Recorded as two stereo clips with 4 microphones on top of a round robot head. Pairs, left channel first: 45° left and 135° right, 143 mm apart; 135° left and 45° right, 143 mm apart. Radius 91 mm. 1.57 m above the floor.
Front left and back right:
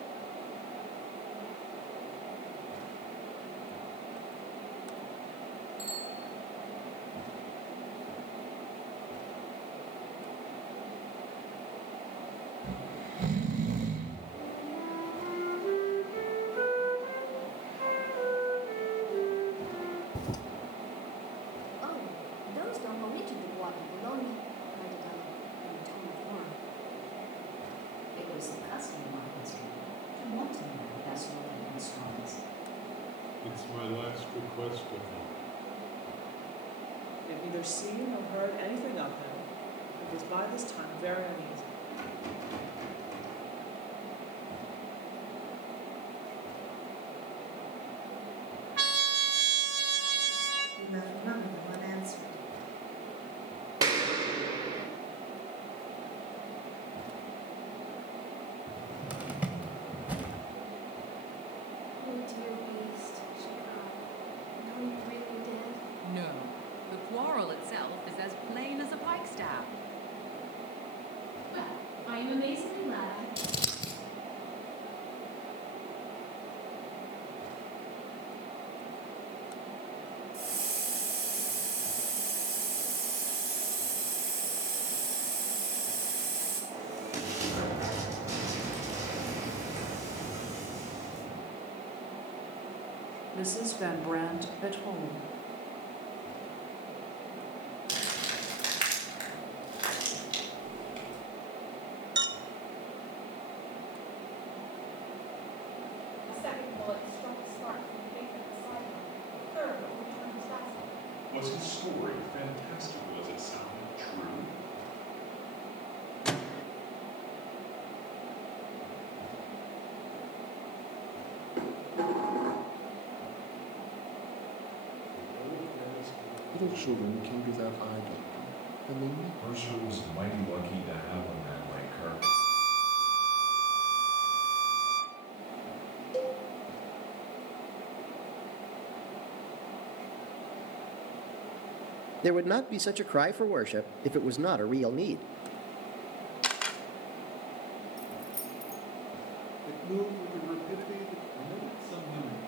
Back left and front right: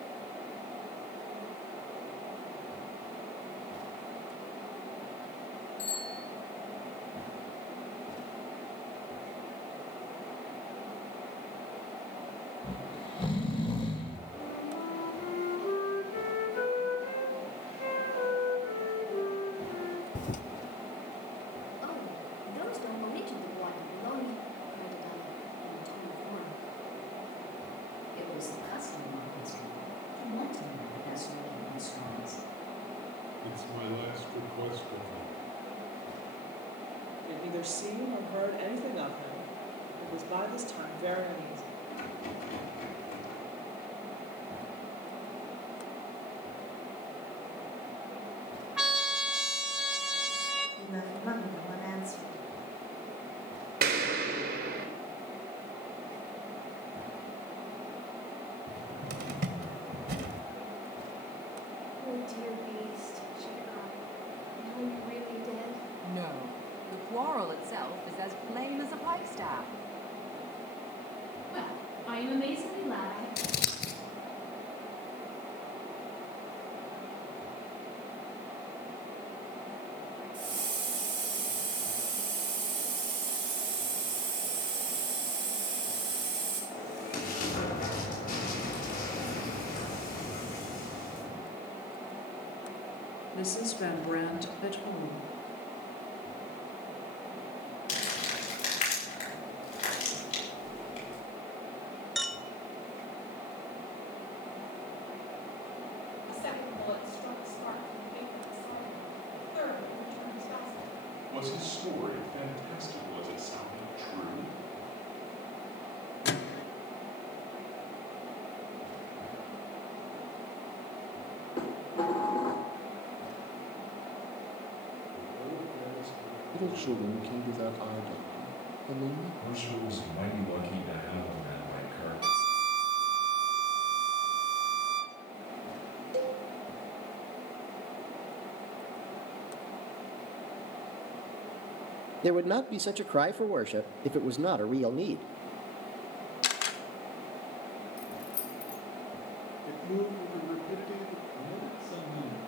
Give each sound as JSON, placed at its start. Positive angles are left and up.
{"t": 5.8, "sound": "a bicycle bell", "azimuth_deg": 180, "distance_m": 7.5}
{"t": 12.6, "sound": "snoring", "azimuth_deg": -170, "distance_m": 1.6}
{"t": 14.3, "sound": "a flute", "azimuth_deg": 175, "distance_m": 9.5}
{"t": 20.1, "sound": "a toilet flushing", "azimuth_deg": 105, "distance_m": 0.5}
{"t": 21.8, "sound": "a woman speaking", "azimuth_deg": 160, "distance_m": 3.5}
{"t": 28.1, "sound": "a woman speaking", "azimuth_deg": 160, "distance_m": 9.5}
{"t": 33.4, "sound": "a man speaking", "azimuth_deg": -45, "distance_m": 5.5}
{"t": 37.3, "sound": "a woman speaking", "azimuth_deg": -90, "distance_m": 3.0}
{"t": 41.9, "sound": "a rattle", "azimuth_deg": 160, "distance_m": 4.0}
{"t": 48.8, "sound": "a trumpet", "azimuth_deg": -135, "distance_m": 2.0}
{"t": 50.8, "sound": "a woman speaking", "azimuth_deg": -155, "distance_m": 3.5}
{"t": 53.8, "sound": "an explosion", "azimuth_deg": -65, "distance_m": 3.0}
{"t": 58.7, "sound": "a cupboard door", "azimuth_deg": -50, "distance_m": 2.0}
{"t": 62.0, "sound": "a woman speaking", "azimuth_deg": -135, "distance_m": 4.0}
{"t": 66.0, "sound": "a woman speaking", "azimuth_deg": -115, "distance_m": 1.5}
{"t": 71.5, "sound": "a woman speaking", "azimuth_deg": -145, "distance_m": 4.5}
{"t": 73.4, "sound": "scissors", "azimuth_deg": 120, "distance_m": 2.5}
{"t": 80.3, "sound": "a hiss", "azimuth_deg": -105, "distance_m": 8.0}
{"t": 86.7, "sound": "an explosion", "azimuth_deg": 160, "distance_m": 7.0}
{"t": 93.3, "sound": "a woman speaking", "azimuth_deg": 150, "distance_m": 2.0}
{"t": 97.9, "sound": "crumpling", "azimuth_deg": 170, "distance_m": 7.5}
{"t": 102.2, "sound": "a clink", "azimuth_deg": -140, "distance_m": 0.6}
{"t": 106.3, "sound": "a woman speaking", "azimuth_deg": 145, "distance_m": 10.0}
{"t": 111.3, "sound": "a man speaking", "azimuth_deg": -100, "distance_m": 7.5}
{"t": 116.2, "sound": "a microwave", "azimuth_deg": 135, "distance_m": 0.6}
{"t": 121.6, "sound": "dishes clattering", "azimuth_deg": -170, "distance_m": 4.0}
{"t": 125.1, "sound": "a man speaking", "azimuth_deg": -100, "distance_m": 5.5}
{"t": 126.5, "sound": "a man speaking", "azimuth_deg": -100, "distance_m": 1.5}
{"t": 129.4, "sound": "a man speaking", "azimuth_deg": 150, "distance_m": 8.5}
{"t": 132.2, "sound": "a violin", "azimuth_deg": -105, "distance_m": 0.8}
{"t": 136.1, "sound": "a cowbell", "azimuth_deg": -40, "distance_m": 3.5}
{"t": 142.2, "sound": "a man speaking", "azimuth_deg": -95, "distance_m": 0.5}
{"t": 146.4, "sound": "a camera shutter", "azimuth_deg": 130, "distance_m": 1.0}
{"t": 148.0, "sound": "keys jangling", "azimuth_deg": 140, "distance_m": 1.4}
{"t": 149.7, "sound": "a man speaking", "azimuth_deg": 155, "distance_m": 2.5}
{"t": 151.4, "sound": "a man speaking", "azimuth_deg": 175, "distance_m": 2.5}